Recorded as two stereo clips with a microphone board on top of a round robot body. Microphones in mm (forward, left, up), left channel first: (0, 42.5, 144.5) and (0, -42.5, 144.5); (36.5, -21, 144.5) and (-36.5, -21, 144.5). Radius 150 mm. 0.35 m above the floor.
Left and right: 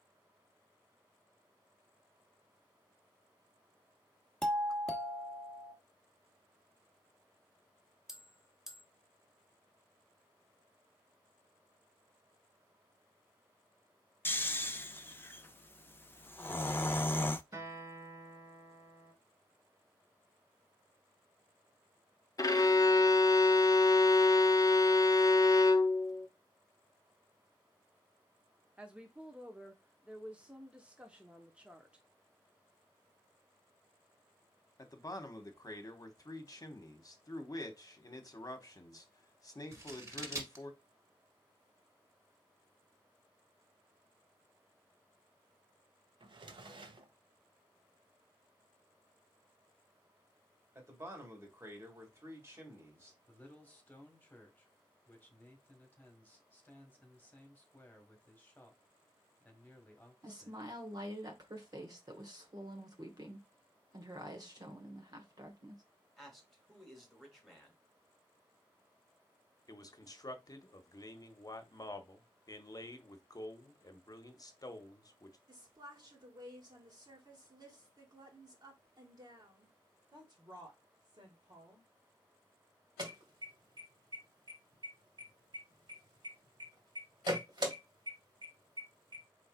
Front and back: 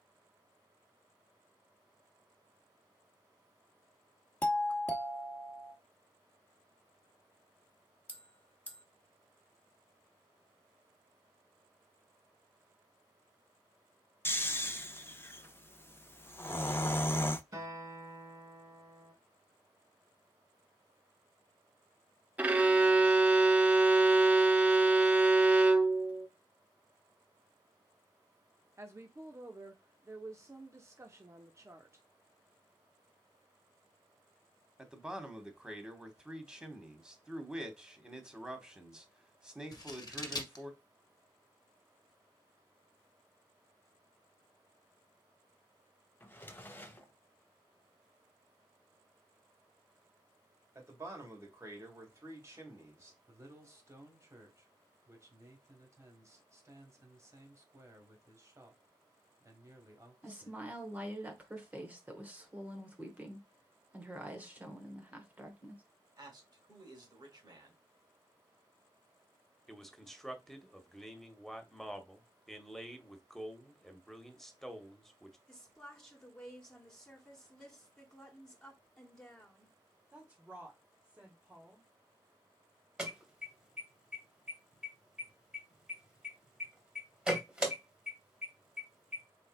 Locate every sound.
4.4 s a doorbell: 25° left, 1.2 m
8.1 s a bell: 15° right, 1.4 m
14.2 s snoring: 40° left, 0.6 m
17.5 s a guitar: 140° right, 3.5 m
22.4 s a violin: 115° left, 0.7 m
28.8 s a woman speaking: 160° right, 1.0 m
34.8 s a man speaking: 105° left, 1.2 m
39.7 s scissors: 35° right, 1.1 m
46.2 s a drawer: 65° right, 0.7 m
50.8 s a man speaking: 140° right, 2.5 m
53.3 s a man speaking: 155° left, 1.9 m
60.2 s a woman speaking: 115° right, 1.4 m
66.2 s a man speaking: straight behind, 2.5 m
69.7 s a man speaking: 85° left, 1.1 m
75.5 s a woman speaking: 80° right, 2 m
80.1 s a woman speaking: 120° right, 2 m
83.0 s an alarm: 105° right, 2.5 m